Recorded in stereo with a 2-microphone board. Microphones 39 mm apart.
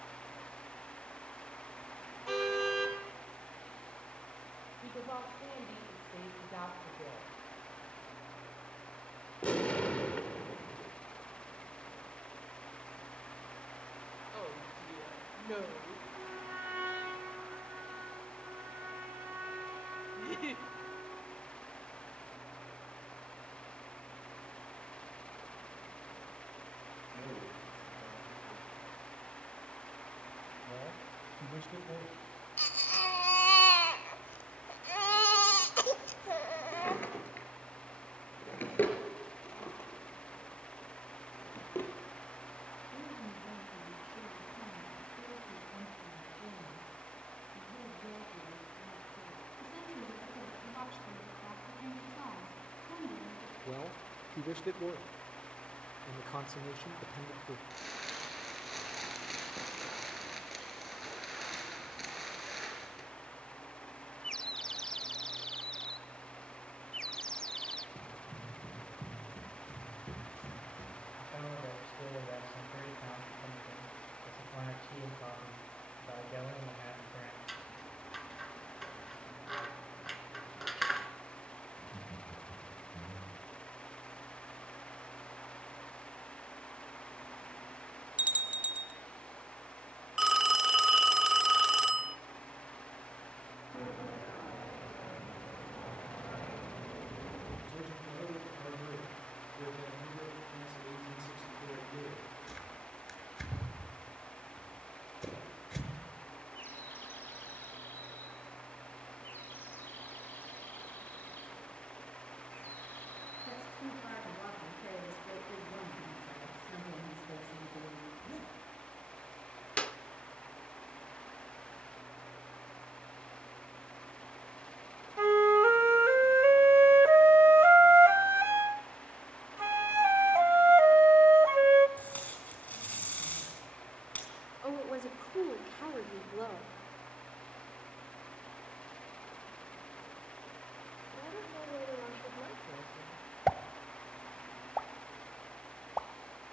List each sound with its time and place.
2.3 s a car horn: 5° right (ahead or behind), 6 m
4.8 s a woman speaking: 55° left (ahead or behind), 1.8 m
9.4 s an explosion: 35° left (ahead or behind), 0.8 m
14.3 s a woman speaking: 5° right (ahead or behind), 1.7 m
16.1 s a trumpet: 65° right (ahead or behind), 6 m
20.2 s a giggle: 25° left (ahead or behind), 0.8 m
27.1 s a man speaking: 75° right (ahead or behind), 8 m
30.7 s a man speaking: 35° left (ahead or behind), 1.7 m
32.6 s a baby crying: 65° left (ahead or behind), 0.8 m
36.7 s a drawer: 60° left (ahead or behind), 4 m
39.5 s a drawer: 75° left (ahead or behind), 3 m
42.9 s a woman speaking: 25° right (ahead or behind), 4.5 m
49.6 s a woman speaking: 20° left (ahead or behind), 4.5 m
53.6 s a man speaking: 30° left (ahead or behind), 0.8 m
57.7 s crumpling: centre (ahead or behind), 4.5 m
64.2 s a bird: 20° left (ahead or behind), 0.6 m
68.0 s running footsteps: 80° right, 6.5 m; by 70.9 s 70° right (ahead or behind), 8 m
71.2 s a man speaking: 35° left (ahead or behind), 2.5 m
77.5 s scissors: centre (ahead or behind), 1.9 m
81.8 s laughter: 20° left (ahead or behind), 3.5 m
88.2 s a bell: 40° right (ahead or behind), 1.4 m
90.2 s a phone ringing: 15° right (ahead or behind), 0.5 m
93.7 s a sliding door: 75° left (ahead or behind), 6.5 m
97.7 s a man speaking: 25° right (ahead or behind), 6.5 m
102.5 s tearing paper: 5° left (ahead or behind), 6 m
106.5 s a bird: 65° left (ahead or behind), 5.5 m
113.5 s a woman speaking: 75° left (ahead or behind), 6.5 m
118.1 s a zipper: 25° left (ahead or behind), 6.5 m
119.8 s a clap: 35° left (ahead or behind), 0.7 m
125.2 s a flute: 85° right, 0.6 m
132.0 s tape being pulled: 50° left (ahead or behind), 5 m
134.6 s a woman speaking: 25° left (ahead or behind), 1.3 m
141.1 s a woman speaking: 50° left (ahead or behind), 1.9 m
143.5 s a pop: 5° left (ahead or behind), 0.7 m